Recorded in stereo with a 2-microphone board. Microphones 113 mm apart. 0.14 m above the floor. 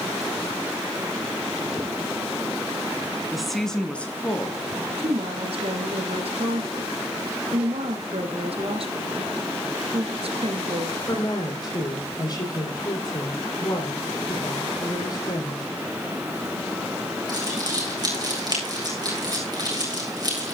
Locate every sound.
3.3 s a woman speaking: centre (ahead or behind), 1.8 m; by 4.6 s 20° left (ahead or behind), 1.8 m
5.0 s a woman speaking: 55° right (ahead or behind), 2.5 m
11.1 s a woman speaking: 35° left (ahead or behind), 6.5 m
17.3 s crumpling: 35° right (ahead or behind), 7 m